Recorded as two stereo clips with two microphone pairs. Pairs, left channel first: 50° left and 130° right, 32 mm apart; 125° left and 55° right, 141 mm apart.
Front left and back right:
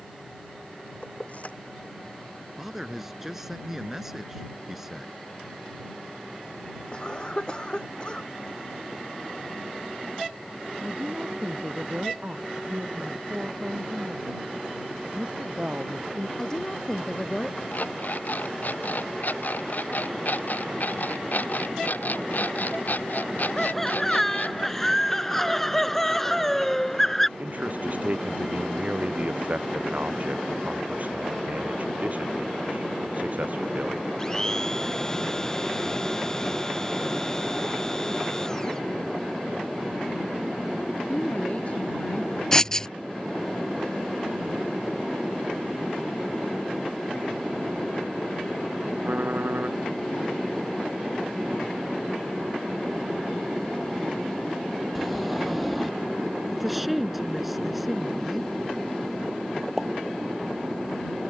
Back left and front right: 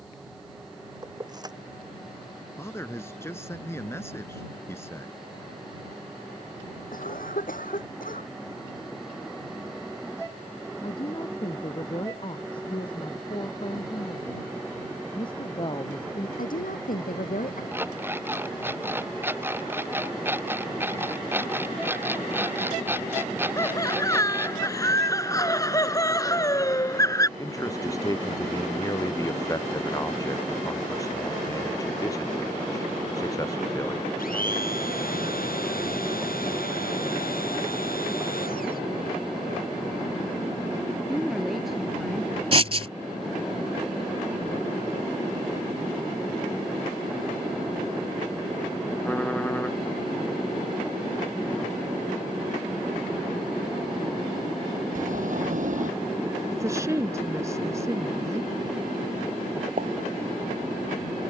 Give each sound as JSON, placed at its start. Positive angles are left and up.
{"t": 1.0, "sound": "keys jangling", "azimuth_deg": 5}
{"t": 2.6, "sound": "a man speaking", "azimuth_deg": 165}
{"t": 6.9, "sound": "a cough", "azimuth_deg": 115}
{"t": 10.8, "sound": "a woman speaking", "azimuth_deg": 175}
{"t": 16.4, "sound": "a woman speaking", "azimuth_deg": 120}
{"t": 17.7, "sound": "an alarm clock", "azimuth_deg": 20}
{"t": 23.6, "sound": "laughter", "azimuth_deg": 120}
{"t": 27.4, "sound": "a man speaking", "azimuth_deg": -170}
{"t": 34.2, "sound": "a blender", "azimuth_deg": 125}
{"t": 41.1, "sound": "a woman speaking", "azimuth_deg": 35}
{"t": 42.5, "sound": "writing", "azimuth_deg": -15}
{"t": 49.0, "sound": "typing on a keyboard", "azimuth_deg": -155}
{"t": 55.0, "sound": "a sliding door", "azimuth_deg": -40}
{"t": 56.5, "sound": "a woman speaking", "azimuth_deg": -50}
{"t": 59.8, "sound": "a pop", "azimuth_deg": -50}